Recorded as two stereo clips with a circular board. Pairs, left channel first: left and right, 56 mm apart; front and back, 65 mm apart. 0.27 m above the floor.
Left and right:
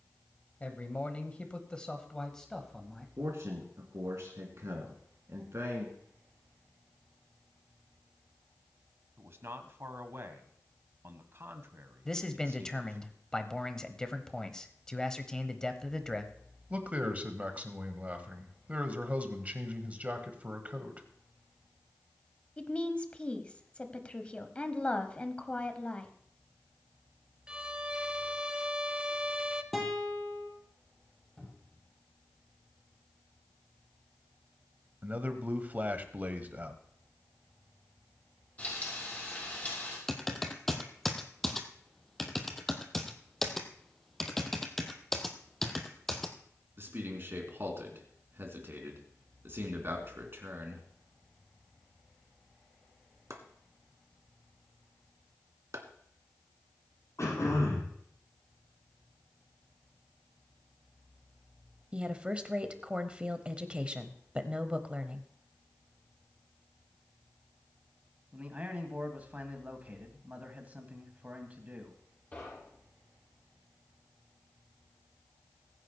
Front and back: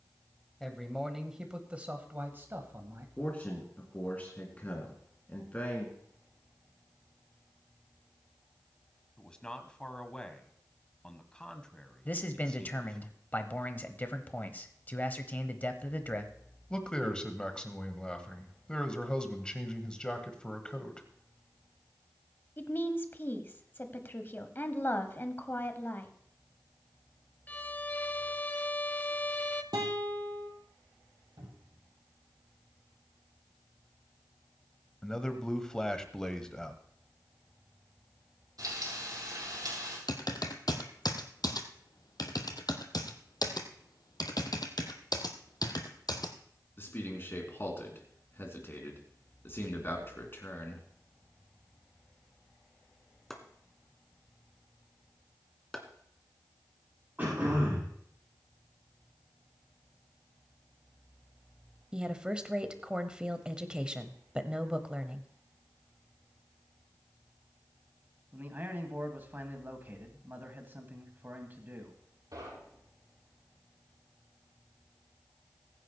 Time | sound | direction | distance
0.6 | a man speaking | 80° left | 1.4 m
3.2 | a man speaking | 65° right | 3 m
9.2 | a man speaking | 70° right | 1.4 m
12.1 | a man speaking | 25° left | 1.0 m
16.7 | a man speaking | 60° right | 1.4 m
22.6 | a woman speaking | 35° left | 1.1 m
27.5 | a violin | 30° right | 0.7 m
29.7 | a guitar | straight behind | 3 m
31.4 | a cupboard door | 175° left | 6.5 m
35.0 | a man speaking | 70° right | 1.1 m
38.6 | frying | 155° left | 4.5 m
40.1 | typing on a keyboard | 5° left | 1.4 m
46.8 | a man speaking | 50° right | 3 m
53.3 | chopping | 85° right | 1.9 m
57.2 | throat clearing | 115° left | 7.5 m
61.9 | a woman speaking | 125° right | 0.9 m
68.3 | a man speaking | 140° right | 1.8 m
72.3 | knocking | 155° left | 5 m